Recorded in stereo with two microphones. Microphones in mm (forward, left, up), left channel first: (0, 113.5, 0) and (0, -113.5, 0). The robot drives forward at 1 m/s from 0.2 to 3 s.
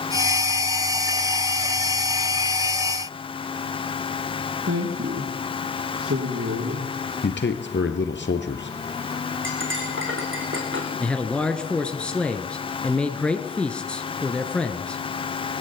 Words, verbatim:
He takes very little soldiers. They had a large force of slaves and made great feasts for their friends.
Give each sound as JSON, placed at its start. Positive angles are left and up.
{"t": 4.7, "sound": "a woman speaking", "side_deg": -75, "distance_m": 6.5}
{"t": 7.2, "sound": "a man speaking", "side_deg": 55, "distance_m": 2.0}
{"t": 9.4, "sound": "cutlery clinking", "side_deg": -60, "distance_m": 4.5}
{"t": 11.0, "sound": "a man speaking", "side_deg": 5, "distance_m": 1.6}